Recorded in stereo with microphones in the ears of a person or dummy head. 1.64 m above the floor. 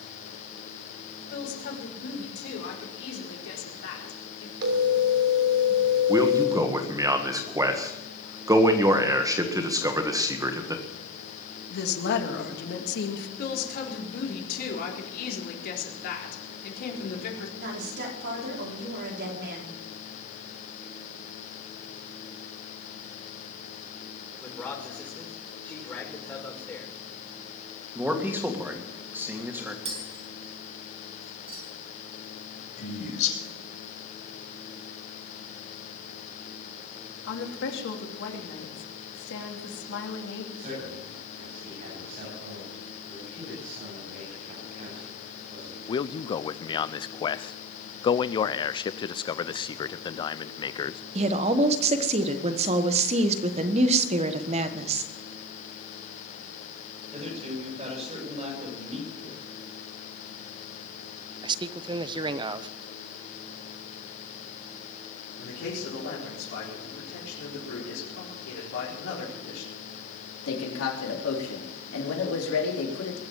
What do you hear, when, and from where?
1.3 s a woman speaking: 60° left (ahead or behind), 5.5 m; by 4.5 s 80° left, 4 m
4.6 s a phone ringing: 70° right (ahead or behind), 3 m
6.1 s a man speaking: 10° right (ahead or behind), 1.7 m
11.7 s a woman speaking: 55° left (ahead or behind), 2.5 m
13.4 s a woman speaking: 45° left (ahead or behind), 4.5 m
17.6 s a woman speaking: 70° right (ahead or behind), 5 m
24.4 s a man speaking: 25° left (ahead or behind), 2.5 m
27.9 s a man speaking: centre (ahead or behind), 2 m
29.9 s tapping: 45° right (ahead or behind), 5.5 m
32.8 s a man speaking: 35° left (ahead or behind), 5.5 m
37.3 s a woman speaking: 75° left (ahead or behind), 3 m
40.5 s a man speaking: 55° right (ahead or behind), 10 m
45.9 s a man speaking: 35° left (ahead or behind), 0.6 m
51.1 s a woman speaking: 50° right (ahead or behind), 1.3 m
57.1 s a man speaking: 50° right (ahead or behind), 7.5 m
61.4 s a man speaking: 35° right (ahead or behind), 0.7 m
65.4 s a man speaking: 55° left (ahead or behind), 4.5 m
70.5 s a man speaking: 80° left, 4 m